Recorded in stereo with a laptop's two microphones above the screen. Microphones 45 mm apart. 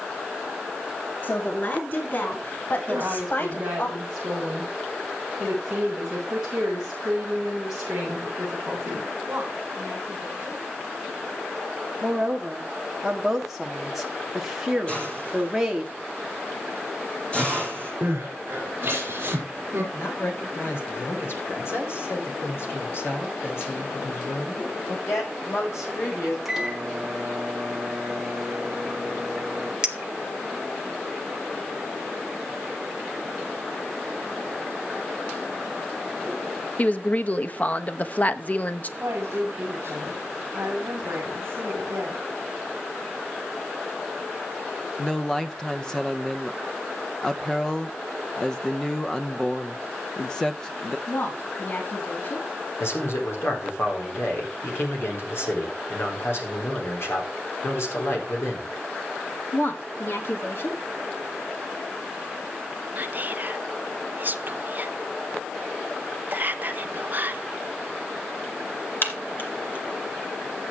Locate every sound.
1.2 s a woman speaking: 45° left (ahead or behind), 7.5 m; by 3.9 s 50° left (ahead or behind), 6 m
2.9 s a woman speaking: 15° right (ahead or behind), 7 m
9.2 s a woman speaking: 15° right (ahead or behind), 8 m
12.0 s a woman speaking: 10° right (ahead or behind), 1.6 m
14.9 s a hiss: 25° left (ahead or behind), 4.5 m
18.0 s crying: 45° right (ahead or behind), 5.5 m
19.9 s a woman speaking: 60° left (ahead or behind), 3.5 m
25.1 s a woman speaking: 75° left (ahead or behind), 7 m
26.4 s a microwave: 5° right (ahead or behind), 1.5 m
29.8 s a clink: 25° right (ahead or behind), 1.0 m
36.8 s a woman speaking: 35° left (ahead or behind), 1.0 m
39.0 s a woman speaking: 60° right (ahead or behind), 3.5 m
45.0 s a man speaking: 10° left (ahead or behind), 0.6 m
51.1 s a woman speaking: 55° left (ahead or behind), 7.5 m
52.8 s a man speaking: 60° left (ahead or behind), 3.5 m
59.5 s a woman speaking: 50° left (ahead or behind), 1.9 m
62.9 s whispering: 45° right (ahead or behind), 0.8 m
69.0 s a crack: 50° left (ahead or behind), 2.5 m